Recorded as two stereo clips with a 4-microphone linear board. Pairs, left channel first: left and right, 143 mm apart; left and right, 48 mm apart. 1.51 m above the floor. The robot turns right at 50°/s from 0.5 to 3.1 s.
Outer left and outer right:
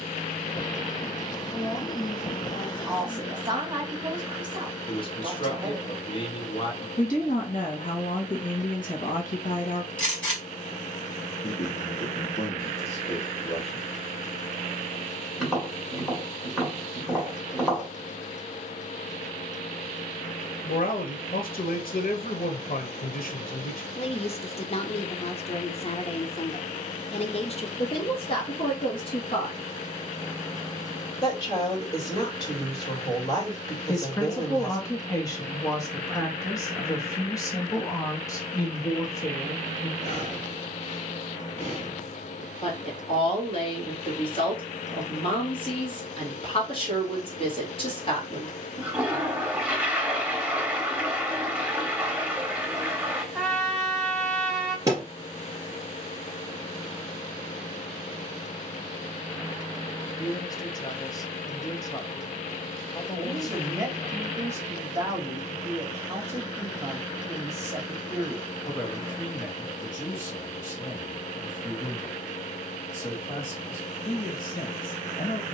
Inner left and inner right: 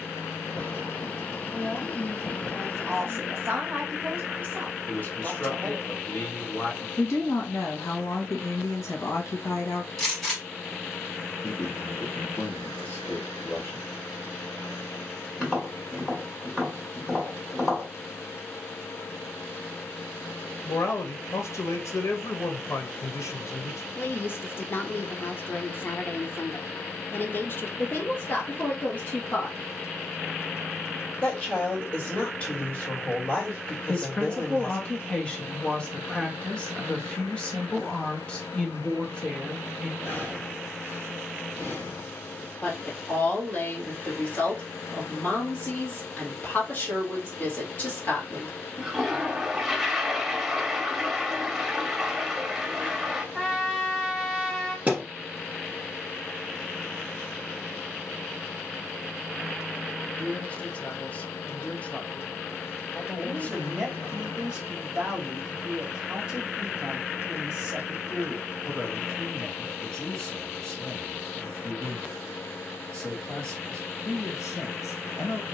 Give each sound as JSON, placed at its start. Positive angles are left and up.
{"t": 1.5, "sound": "a woman speaking", "azimuth_deg": 15, "distance_m": 1.1}
{"t": 2.9, "sound": "a woman speaking", "side_deg": -20, "distance_m": 1.4}
{"t": 4.9, "sound": "a man speaking", "side_deg": 35, "distance_m": 1.1}
{"t": 7.0, "sound": "a woman speaking", "side_deg": 75, "distance_m": 1.3}
{"t": 10.0, "sound": "a gunshot", "side_deg": 10, "distance_m": 1.7}
{"t": 11.4, "sound": "a man speaking", "side_deg": 45, "distance_m": 1.4}
{"t": 15.4, "sound": "tapping", "side_deg": 5, "distance_m": 1.9}
{"t": 20.6, "sound": "a man speaking", "side_deg": 80, "distance_m": 0.8}
{"t": 24.0, "sound": "a woman speaking", "side_deg": 45, "distance_m": 0.6}
{"t": 27.8, "sound": "a woman speaking", "side_deg": 40, "distance_m": 0.8}
{"t": 31.2, "sound": "a woman speaking", "side_deg": 30, "distance_m": 2.0}
{"t": 33.9, "sound": "a woman speaking", "side_deg": 25, "distance_m": 1.1}
{"t": 40.0, "sound": "breathing", "side_deg": 45, "distance_m": 1.5}
{"t": 42.6, "sound": "a woman speaking", "side_deg": 40, "distance_m": 1.9}
{"t": 48.8, "sound": "a toilet flushing", "side_deg": -10, "distance_m": 0.6}
{"t": 53.4, "sound": "a trumpet", "side_deg": -5, "distance_m": 1.0}
{"t": 54.9, "sound": "a thud", "side_deg": -25, "distance_m": 2.0}
{"t": 60.2, "sound": "a man speaking", "side_deg": 25, "distance_m": 0.6}
{"t": 63.2, "sound": "a man speaking", "side_deg": -20, "distance_m": 1.7}
{"t": 68.6, "sound": "a man speaking", "side_deg": 20, "distance_m": 2.0}
{"t": 74.0, "sound": "a man speaking", "side_deg": 90, "distance_m": 1.1}